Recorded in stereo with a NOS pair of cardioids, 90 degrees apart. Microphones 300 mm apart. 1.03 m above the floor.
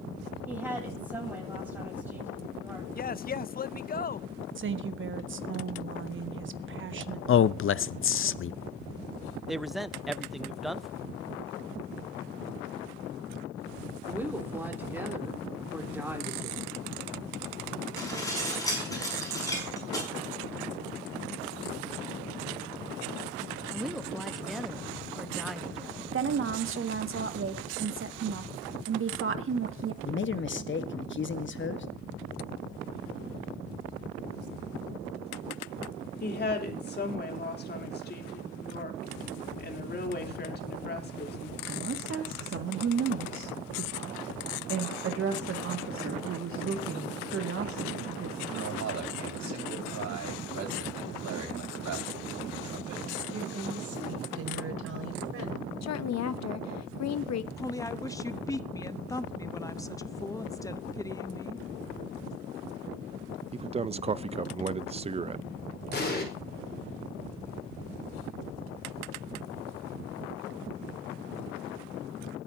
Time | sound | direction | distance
0.5 | a woman speaking | 5° right | 8.5 m
3.0 | a man speaking | 30° left | 0.5 m
4.5 | a woman speaking | 40° right | 1.4 m
7.3 | a man speaking | 45° left | 0.7 m
9.5 | a man speaking | straight ahead | 0.5 m
14.0 | a woman speaking | 5° right | 3.5 m
18.0 | dishes clattering | 10° left | 6 m
23.7 | a woman speaking | straight ahead | 0.9 m
26.1 | a woman speaking | 45° right | 1.8 m
30.0 | a man speaking | 40° left | 1.3 m
36.2 | a woman speaking | 35° left | 3 m
41.7 | a woman speaking | 45° right | 2.0 m
48.5 | a man speaking | 65° right | 5 m
53.3 | a woman speaking | 50° right | 5 m
55.8 | a woman speaking | 60° left | 1.2 m
57.6 | a woman speaking | 10° left | 0.8 m
63.5 | a man speaking | 20° right | 0.6 m
65.9 | an explosion | 35° left | 4 m